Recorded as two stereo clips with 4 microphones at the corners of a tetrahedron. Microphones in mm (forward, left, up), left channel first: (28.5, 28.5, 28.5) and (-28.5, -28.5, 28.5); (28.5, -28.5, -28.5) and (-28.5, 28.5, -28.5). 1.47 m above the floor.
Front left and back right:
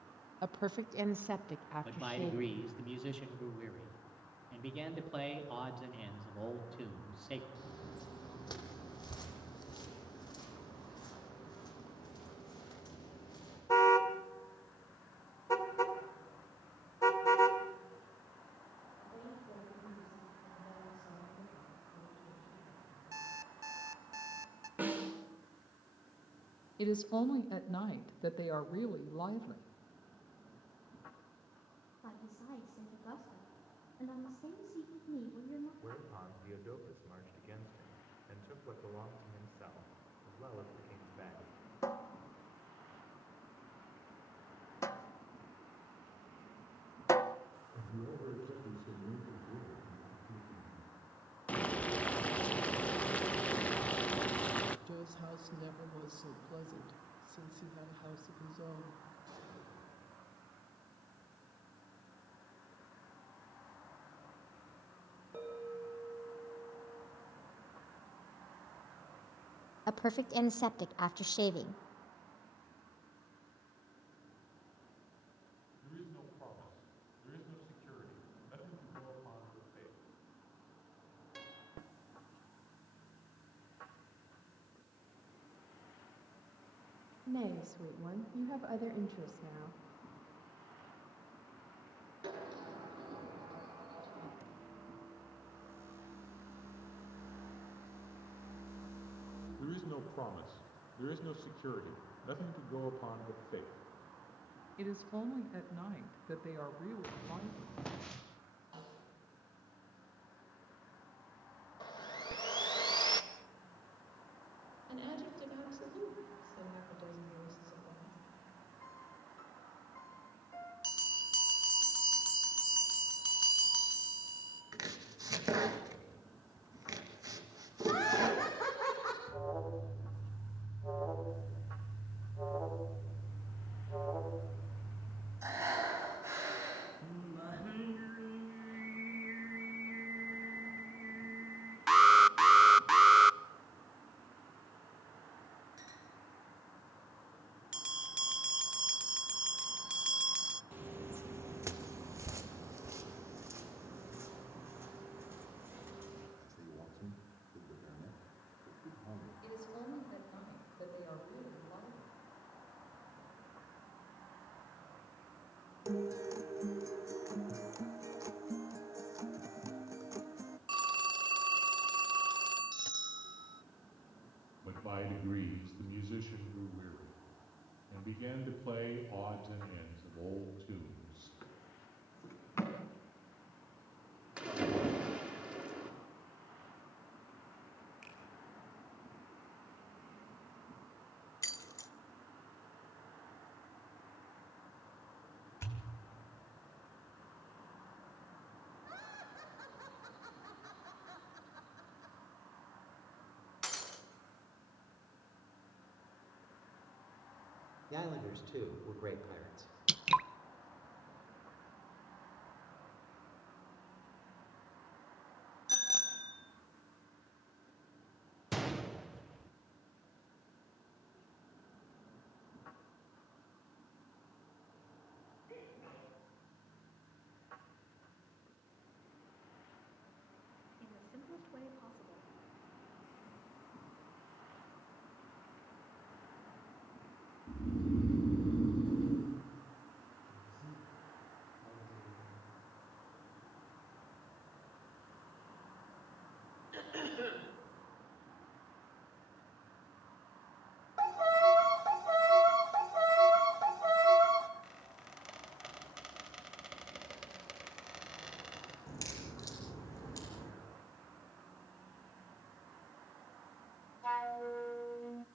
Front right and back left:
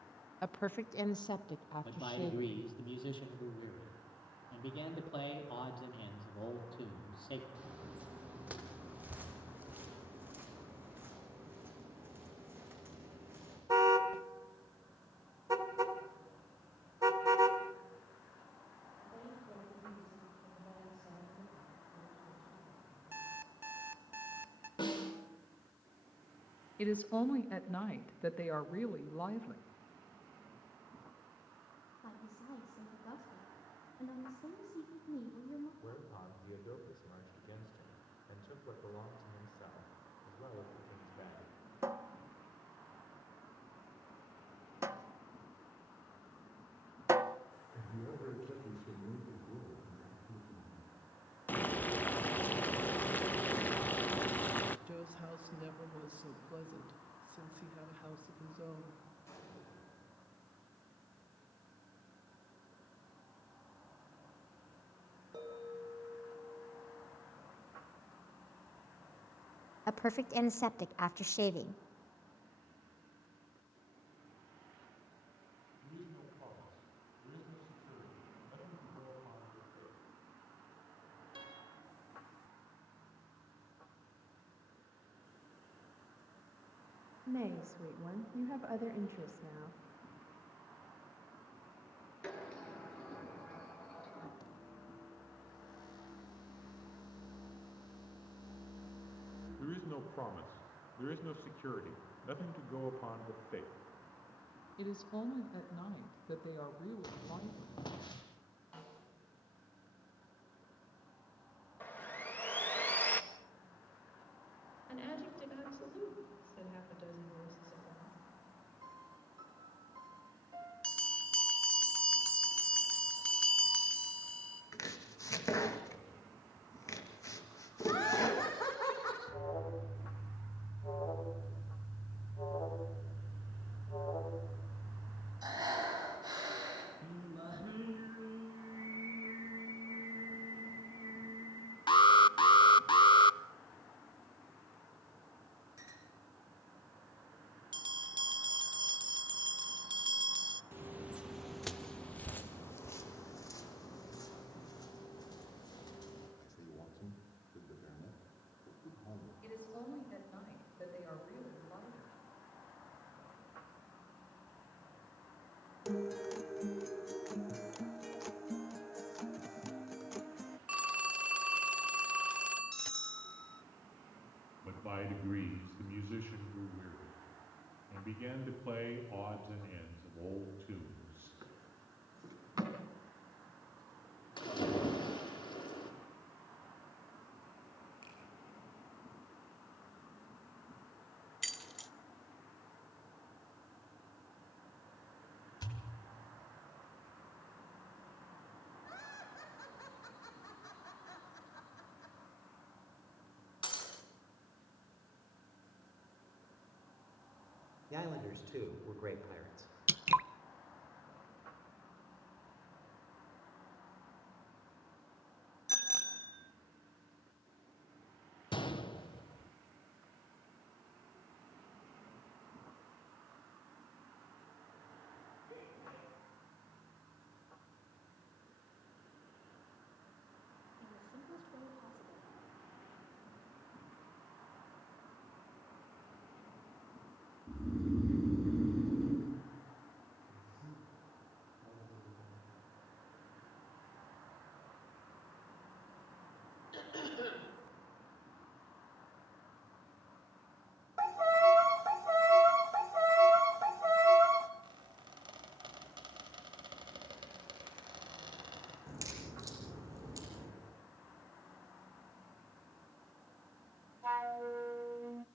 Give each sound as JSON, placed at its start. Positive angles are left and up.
{"t": 0.4, "sound": "a woman speaking", "azimuth_deg": -130, "distance_m": 0.9}
{"t": 1.8, "sound": "a man speaking", "azimuth_deg": -50, "distance_m": 3.0}
{"t": 7.5, "sound": "footsteps", "azimuth_deg": 60, "distance_m": 3.5}
{"t": 13.7, "sound": "a car horn", "azimuth_deg": 90, "distance_m": 2.5}
{"t": 19.0, "sound": "a woman speaking", "azimuth_deg": 40, "distance_m": 8.5}
{"t": 23.1, "sound": "an alarm clock", "azimuth_deg": -170, "distance_m": 1.3}
{"t": 24.8, "sound": "a snare drum", "azimuth_deg": -65, "distance_m": 5.0}
{"t": 26.8, "sound": "a woman speaking", "azimuth_deg": 25, "distance_m": 1.8}
{"t": 32.0, "sound": "a woman speaking", "azimuth_deg": 0, "distance_m": 3.0}
{"t": 35.8, "sound": "a man speaking", "azimuth_deg": -70, "distance_m": 4.5}
{"t": 41.8, "sound": "a cupboard door", "azimuth_deg": 85, "distance_m": 0.7}
{"t": 47.7, "sound": "a man speaking", "azimuth_deg": -135, "distance_m": 6.0}
{"t": 51.5, "sound": "boiling", "azimuth_deg": -5, "distance_m": 0.7}
{"t": 54.9, "sound": "a woman speaking", "azimuth_deg": -155, "distance_m": 2.5}
{"t": 59.3, "sound": "an explosion", "azimuth_deg": -100, "distance_m": 7.0}
{"t": 65.3, "sound": "a bell", "azimuth_deg": 160, "distance_m": 3.5}
{"t": 69.9, "sound": "a woman speaking", "azimuth_deg": 10, "distance_m": 0.5}
{"t": 75.8, "sound": "a man speaking", "azimuth_deg": 115, "distance_m": 9.5}
{"t": 81.3, "sound": "a guitar", "azimuth_deg": 135, "distance_m": 6.0}
{"t": 87.3, "sound": "a woman speaking", "azimuth_deg": -170, "distance_m": 2.0}
{"t": 92.2, "sound": "a sliding door", "azimuth_deg": -125, "distance_m": 7.0}
{"t": 94.4, "sound": "a microwave", "azimuth_deg": -80, "distance_m": 7.0}
{"t": 99.6, "sound": "a man speaking", "azimuth_deg": 20, "distance_m": 2.0}
{"t": 104.8, "sound": "a woman speaking", "azimuth_deg": -65, "distance_m": 1.8}
{"t": 107.0, "sound": "footsteps", "azimuth_deg": -25, "distance_m": 3.5}
{"t": 108.7, "sound": "a snare drum", "azimuth_deg": -120, "distance_m": 9.0}
{"t": 111.8, "sound": "sawing", "azimuth_deg": 20, "distance_m": 1.6}
{"t": 114.9, "sound": "a woman speaking", "azimuth_deg": -120, "distance_m": 6.5}
{"t": 118.8, "sound": "a piano", "azimuth_deg": 100, "distance_m": 3.0}
{"t": 120.8, "sound": "a bell", "azimuth_deg": 30, "distance_m": 3.5}
{"t": 124.7, "sound": "chopping", "azimuth_deg": -95, "distance_m": 2.5}
{"t": 127.9, "sound": "laughter", "azimuth_deg": 0, "distance_m": 4.5}
{"t": 129.3, "sound": "an alarm", "azimuth_deg": -60, "distance_m": 2.5}
{"t": 135.4, "sound": "breathing", "azimuth_deg": 170, "distance_m": 8.5}
{"t": 137.0, "sound": "singing", "azimuth_deg": 160, "distance_m": 5.0}
{"t": 141.9, "sound": "an alarm", "azimuth_deg": -50, "distance_m": 0.6}
{"t": 145.8, "sound": "a clink", "azimuth_deg": -175, "distance_m": 4.5}
{"t": 147.7, "sound": "a bell", "azimuth_deg": 145, "distance_m": 0.5}
{"t": 150.7, "sound": "footsteps", "azimuth_deg": 175, "distance_m": 1.8}
{"t": 156.4, "sound": "a man speaking", "azimuth_deg": -90, "distance_m": 4.5}
{"t": 159.4, "sound": "a woman speaking", "azimuth_deg": 25, "distance_m": 7.5}
{"t": 165.8, "sound": "a guitar", "azimuth_deg": -140, "distance_m": 0.8}
{"t": 170.7, "sound": "a phone ringing", "azimuth_deg": -150, "distance_m": 1.2}
{"t": 172.7, "sound": "a bell", "azimuth_deg": -125, "distance_m": 0.6}
{"t": 174.6, "sound": "a man speaking", "azimuth_deg": -165, "distance_m": 3.5}
{"t": 181.4, "sound": "a drawer", "azimuth_deg": 100, "distance_m": 3.5}
{"t": 184.4, "sound": "a splash", "azimuth_deg": -60, "distance_m": 7.0}
{"t": 188.0, "sound": "a finger snap", "azimuth_deg": 140, "distance_m": 10.0}
{"t": 191.4, "sound": "keys jangling", "azimuth_deg": 40, "distance_m": 0.9}
{"t": 195.6, "sound": "a pop", "azimuth_deg": -10, "distance_m": 3.0}
{"t": 198.8, "sound": "laughter", "azimuth_deg": -90, "distance_m": 8.0}
{"t": 203.6, "sound": "breaking glass", "azimuth_deg": -40, "distance_m": 5.0}
{"t": 207.9, "sound": "a man speaking", "azimuth_deg": -175, "distance_m": 4.5}
{"t": 209.9, "sound": "dripping", "azimuth_deg": 160, "distance_m": 0.5}
{"t": 215.7, "sound": "a bicycle bell", "azimuth_deg": -100, "distance_m": 3.0}
{"t": 218.5, "sound": "a gunshot", "azimuth_deg": -45, "distance_m": 1.0}
{"t": 225.5, "sound": "a sneeze", "azimuth_deg": 100, "distance_m": 6.5}
{"t": 230.8, "sound": "a woman speaking", "azimuth_deg": 150, "distance_m": 4.0}
{"t": 237.5, "sound": "snoring", "azimuth_deg": 40, "distance_m": 3.5}
{"t": 240.3, "sound": "a man speaking", "azimuth_deg": 160, "distance_m": 8.0}
{"t": 246.7, "sound": "throat clearing", "azimuth_deg": -75, "distance_m": 6.5}
{"t": 251.0, "sound": "a violin", "azimuth_deg": -175, "distance_m": 1.9}
{"t": 254.6, "sound": "a squeak", "azimuth_deg": 145, "distance_m": 4.0}
{"t": 258.9, "sound": "a crack", "azimuth_deg": 90, "distance_m": 6.5}
{"t": 264.0, "sound": "a flute", "azimuth_deg": 100, "distance_m": 0.5}